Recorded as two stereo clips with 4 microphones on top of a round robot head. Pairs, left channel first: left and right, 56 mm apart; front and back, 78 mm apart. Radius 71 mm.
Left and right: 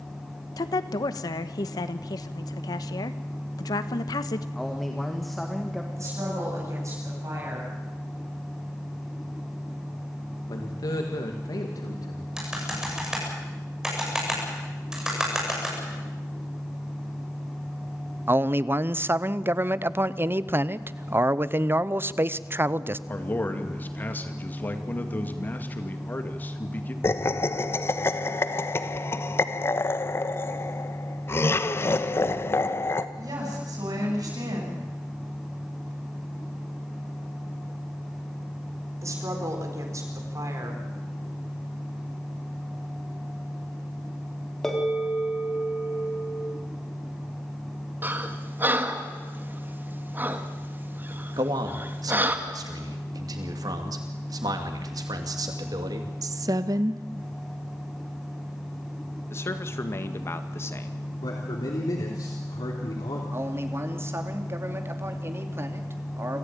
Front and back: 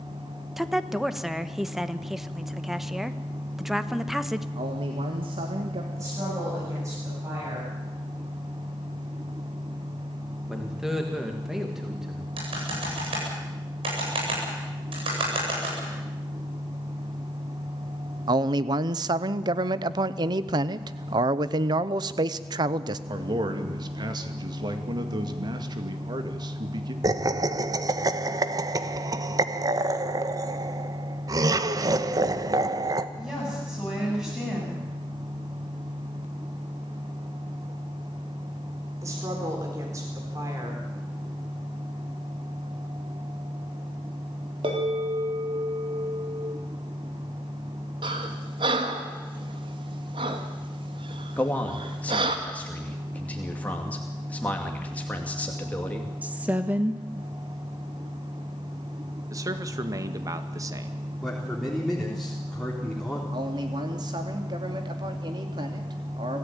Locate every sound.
0.6 s a woman speaking: 90° left, 1.2 m
4.5 s a man speaking: 175° left, 1.9 m
6.0 s a woman speaking: 125° right, 8 m
10.5 s a man speaking: 90° left, 2.5 m
12.4 s typing on a keyboard: 170° right, 8.5 m
18.3 s a man speaking: 145° right, 0.8 m
23.1 s a man speaking: 145° left, 2.5 m
27.0 s laughter: 135° left, 1.4 m
33.2 s a woman speaking: 95° right, 9.5 m
39.0 s a woman speaking: 125° right, 4.5 m
44.6 s a bell: 170° left, 4.5 m
48.0 s breathing: 150° right, 2.0 m
51.4 s a man speaking: 75° right, 2.5 m
56.2 s a woman speaking: 105° right, 1.2 m
59.3 s a man speaking: 130° left, 2 m
61.2 s a man speaking: 85° left, 3.5 m
63.3 s a man speaking: 140° right, 2.5 m